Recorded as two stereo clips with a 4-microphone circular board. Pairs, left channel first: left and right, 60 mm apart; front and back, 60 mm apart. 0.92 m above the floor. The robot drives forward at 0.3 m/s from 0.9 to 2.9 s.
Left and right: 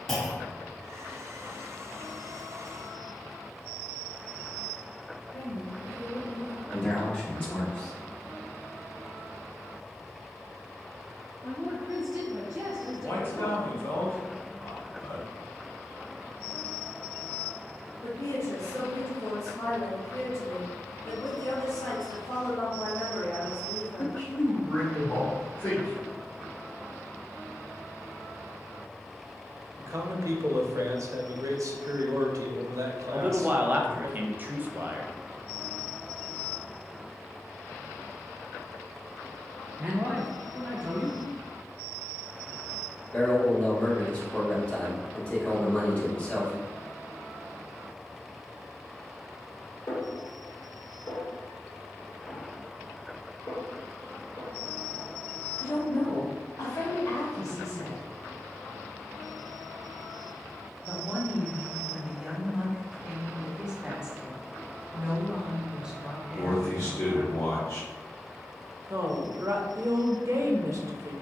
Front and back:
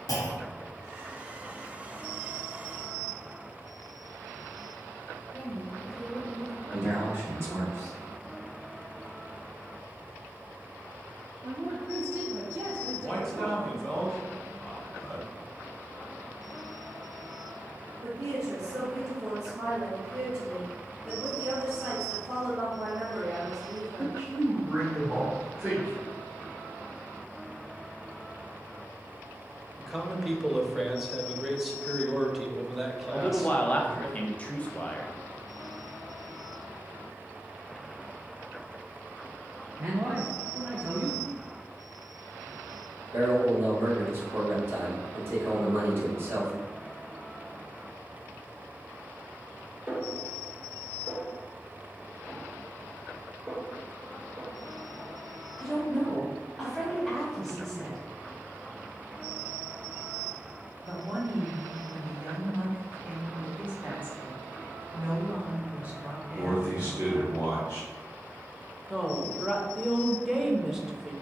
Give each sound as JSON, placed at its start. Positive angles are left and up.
{"t": 0.1, "sound": "a clunk", "azimuth_deg": 10, "distance_m": 0.8}
{"t": 5.3, "sound": "a woman speaking", "azimuth_deg": 75, "distance_m": 0.7}
{"t": 6.7, "sound": "a man speaking", "azimuth_deg": 155, "distance_m": 1.7}
{"t": 11.4, "sound": "a woman speaking", "azimuth_deg": -165, "distance_m": 0.9}
{"t": 12.9, "sound": "a man speaking", "azimuth_deg": 80, "distance_m": 1.1}
{"t": 18.0, "sound": "a woman speaking", "azimuth_deg": 130, "distance_m": 0.8}
{"t": 24.0, "sound": "a man speaking", "azimuth_deg": 140, "distance_m": 1.5}
{"t": 29.8, "sound": "a man speaking", "azimuth_deg": -95, "distance_m": 0.6}
{"t": 33.1, "sound": "a man speaking", "azimuth_deg": -55, "distance_m": 0.5}
{"t": 39.8, "sound": "a man speaking", "azimuth_deg": -145, "distance_m": 0.5}
{"t": 43.1, "sound": "a man speaking", "azimuth_deg": 150, "distance_m": 1.2}
{"t": 49.9, "sound": "a snare drum", "azimuth_deg": 110, "distance_m": 1.1}
{"t": 55.6, "sound": "a woman speaking", "azimuth_deg": 90, "distance_m": 1.0}
{"t": 60.8, "sound": "a woman speaking", "azimuth_deg": -155, "distance_m": 1.0}
{"t": 66.4, "sound": "a man speaking", "azimuth_deg": 145, "distance_m": 1.7}
{"t": 68.9, "sound": "a woman speaking", "azimuth_deg": -100, "distance_m": 0.6}